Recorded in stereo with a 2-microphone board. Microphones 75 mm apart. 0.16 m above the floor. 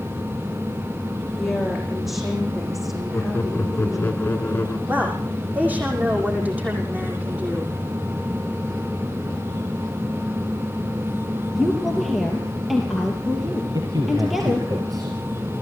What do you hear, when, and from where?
1.4 s a woman speaking: centre (ahead or behind), 9 m
3.1 s laughter: 25° left (ahead or behind), 2.0 m
4.9 s a woman speaking: 20° right (ahead or behind), 7 m
11.6 s a woman speaking: 5° right (ahead or behind), 3 m
13.7 s a man speaking: 50° right (ahead or behind), 3.5 m